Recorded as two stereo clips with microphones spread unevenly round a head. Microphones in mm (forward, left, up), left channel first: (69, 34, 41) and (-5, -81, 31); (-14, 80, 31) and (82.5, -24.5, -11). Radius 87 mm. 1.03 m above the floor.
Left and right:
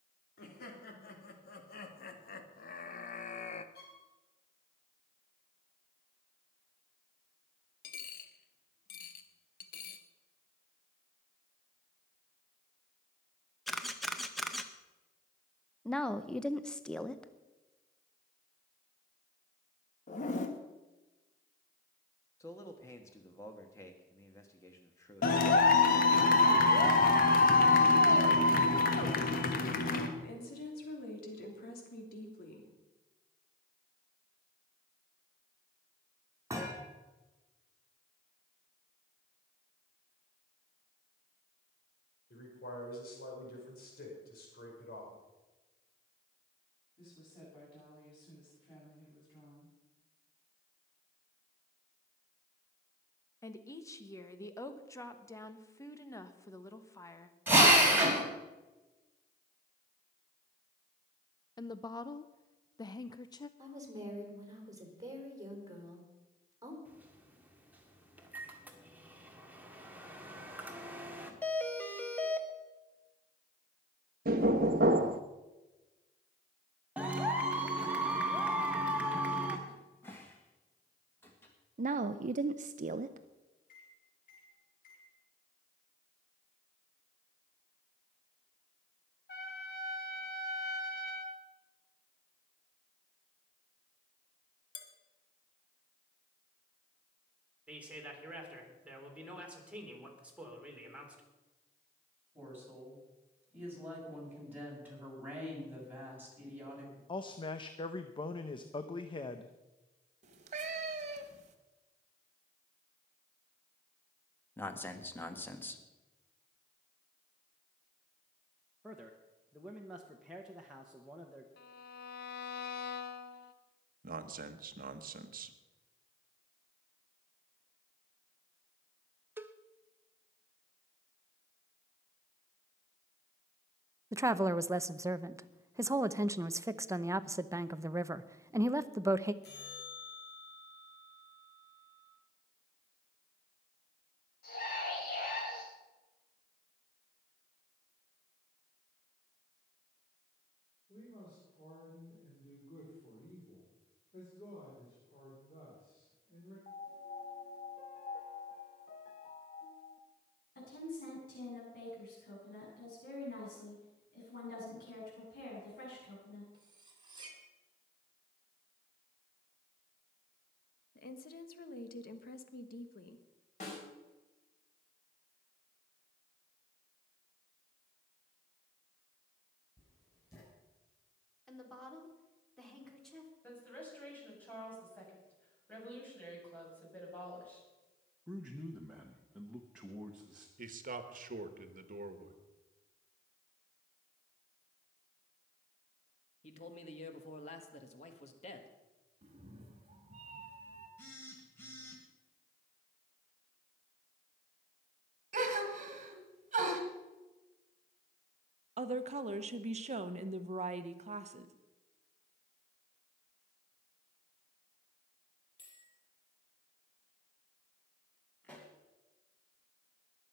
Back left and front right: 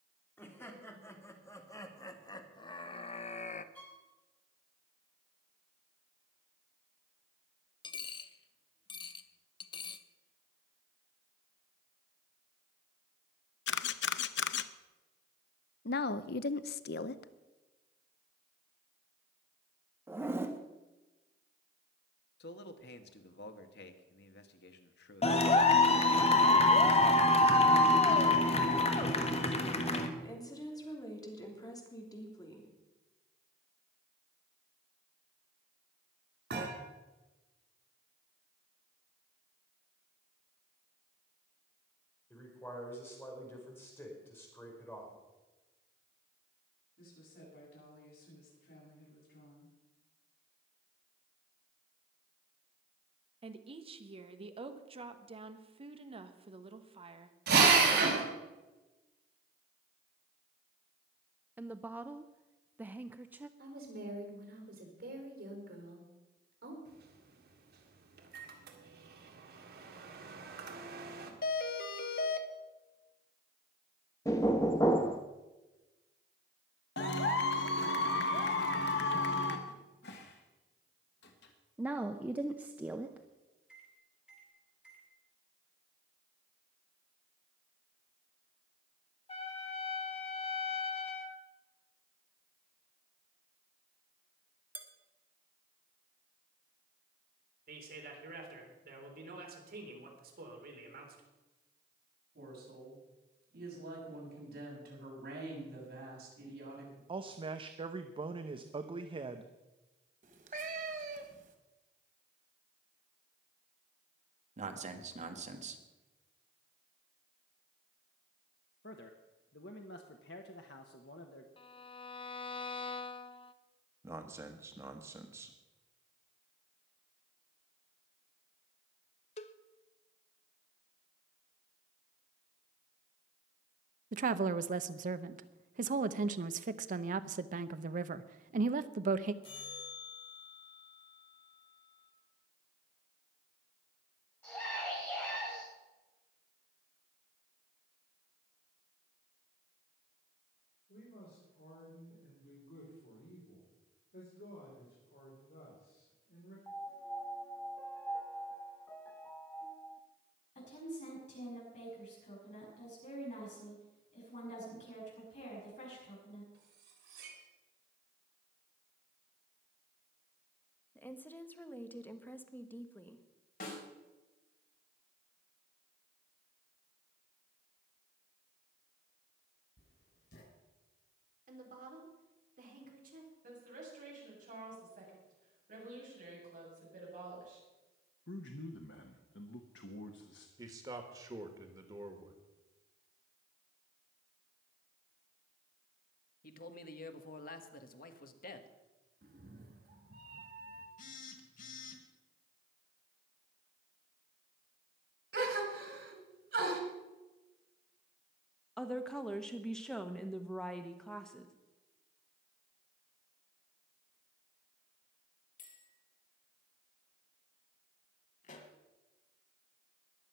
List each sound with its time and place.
0.4 s laughter: 55° left, 3 m; by 3.6 s 100° left, 0.9 m
3.8 s a violin: 55° left, 4 m
7.8 s a dropped coin: 90° left, 0.7 m
13.7 s a camera shutter: 145° left, 0.6 m
15.8 s a woman speaking: 145° left, 0.6 m
20.1 s a zipper: 25° left, 1.4 m
22.4 s a man speaking: 130° left, 1.3 m
25.2 s a clap: 80° left, 1.6 m
30.2 s a woman speaking: 65° left, 3 m
36.5 s a thud: 55° right, 5 m
42.3 s a man speaking: 55° left, 5 m
47.0 s a woman speaking: 120° left, 9 m
53.4 s a woman speaking: 10° right, 1.3 m
57.5 s a drill: 50° right, 5 m
61.6 s a woman speaking: 5° left, 0.6 m
63.6 s a woman speaking: 60° right, 4.5 m
66.8 s a microwave: 45° right, 1.9 m
71.4 s a doorbell: 135° left, 1.1 m
74.2 s knocking: 155° right, 0.9 m
77.0 s a clap: 155° left, 1.3 m
79.7 s a cupboard door: 135° left, 1.8 m
81.8 s a woman speaking: 120° right, 0.5 m
83.7 s a microwave: 35° left, 5.5 m
89.3 s a trumpet: 90° left, 1.6 m
94.8 s dishes clattering: 30° left, 1.8 m
97.7 s a man speaking: 40° right, 4 m
102.3 s a woman speaking: 45° right, 7 m
107.1 s a man speaking: straight ahead, 0.8 m
110.2 s a cat meowing: 100° right, 1.2 m
114.6 s a man speaking: 20° right, 1.7 m
118.8 s a man speaking: 155° left, 1.0 m
121.6 s a violin: 75° left, 0.8 m
124.0 s a man speaking: 120° right, 1.0 m
129.4 s a cowbell: straight behind, 0.6 m
134.1 s a woman speaking: 55° right, 0.7 m
139.4 s a bell: 80° left, 5.5 m
144.4 s a scream: 55° left, 5 m
150.9 s a man speaking: 110° left, 4 m
156.7 s a piano: 45° left, 1.0 m
160.6 s a woman speaking: 95° left, 8 m
166.5 s cutlery clinking: 65° right, 3 m
170.9 s a woman speaking: 50° left, 1.2 m
173.6 s a snare drum: 105° left, 5 m
179.8 s writing: 130° left, 7 m
181.5 s a woman speaking: 30° right, 4 m
183.4 s a woman speaking: 20° right, 7 m
188.3 s a man speaking: 155° left, 1.0 m
190.6 s a man speaking: 110° right, 1.4 m
196.4 s a man speaking: 105° left, 1.3 m
199.2 s a cat meowing: 85° right, 1.4 m
201.0 s a phone buzzing: 130° left, 1.6 m
205.3 s a gasp: 90° right, 2.5 m
208.8 s a woman speaking: 130° right, 1.0 m
215.6 s a bell: 120° left, 3 m
218.4 s a pop: 135° left, 1.7 m